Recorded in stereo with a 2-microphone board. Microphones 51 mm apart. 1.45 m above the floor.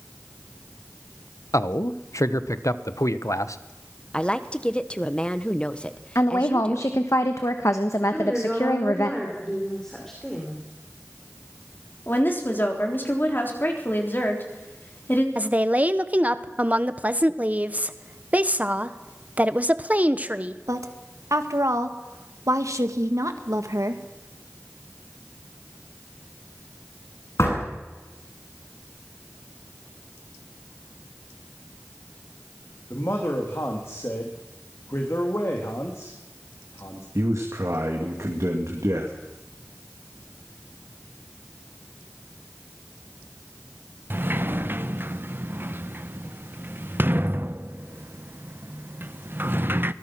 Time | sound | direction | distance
1.5 | a man speaking | 80° left | 1.0 m
4.1 | a woman speaking | 20° left (ahead or behind) | 1.3 m
6.2 | a woman speaking | 70° left (ahead or behind) | 1.3 m
8.1 | a woman speaking | 10° left (ahead or behind) | 4 m
12.1 | a woman speaking | 40° left (ahead or behind) | 4 m
15.3 | a woman speaking | 30° right (ahead or behind) | 1.2 m
20.7 | a woman speaking | 85° right | 2 m
27.4 | a door slam | 65° left (ahead or behind) | 9.5 m
32.9 | a man speaking | 55° left (ahead or behind) | 3 m
37.1 | a man speaking | 75° right (ahead or behind) | 2.5 m
44.1 | a sliding door | 40° right (ahead or behind) | 0.7 m